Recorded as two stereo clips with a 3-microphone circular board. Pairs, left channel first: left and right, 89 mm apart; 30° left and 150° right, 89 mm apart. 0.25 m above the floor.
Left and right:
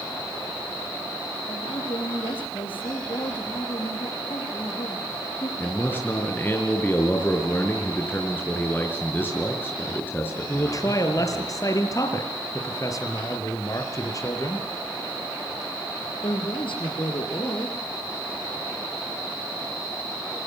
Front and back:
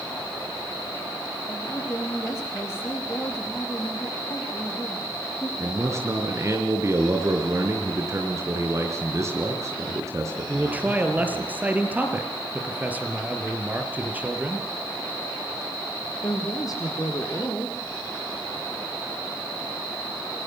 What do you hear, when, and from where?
1.5 s a woman speaking: 90° left, 9 m
5.6 s a man speaking: 155° left, 4.5 m
10.5 s a man speaking: 140° left, 5 m
16.2 s a woman speaking: 75° left, 7.5 m